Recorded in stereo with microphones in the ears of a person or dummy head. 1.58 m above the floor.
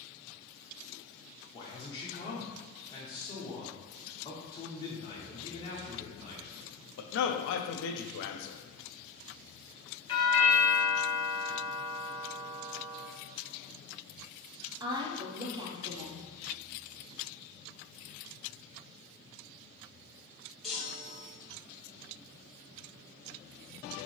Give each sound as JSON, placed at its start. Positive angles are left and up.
{"t": 1.5, "sound": "a man speaking", "side_deg": 25, "distance_m": 0.7}
{"t": 7.0, "sound": "a man speaking", "side_deg": 75, "distance_m": 0.6}
{"t": 10.1, "sound": "a doorbell", "side_deg": 25, "distance_m": 1.1}
{"t": 14.8, "sound": "a woman speaking", "side_deg": -20, "distance_m": 0.8}
{"t": 20.6, "sound": "a chime", "side_deg": 0, "distance_m": 1.1}